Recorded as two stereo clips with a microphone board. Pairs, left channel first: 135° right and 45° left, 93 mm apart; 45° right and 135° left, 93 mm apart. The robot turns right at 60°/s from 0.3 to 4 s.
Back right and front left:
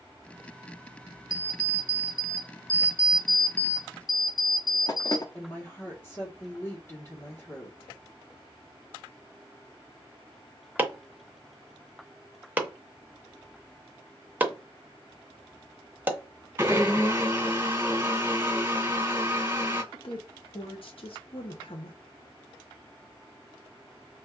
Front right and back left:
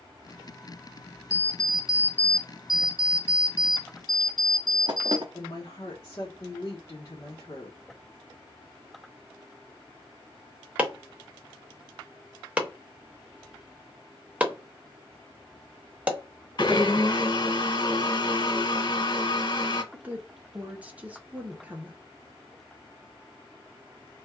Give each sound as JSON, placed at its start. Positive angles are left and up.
{"t": 1.3, "sound": "an alarm clock", "azimuth_deg": 15, "distance_m": 0.7}
{"t": 5.3, "sound": "a woman speaking", "azimuth_deg": -90, "distance_m": 1.0}
{"t": 10.8, "sound": "chopping", "azimuth_deg": 80, "distance_m": 0.7}
{"t": 16.6, "sound": "a blender", "azimuth_deg": -15, "distance_m": 1.5}
{"t": 19.9, "sound": "a woman speaking", "azimuth_deg": -150, "distance_m": 0.7}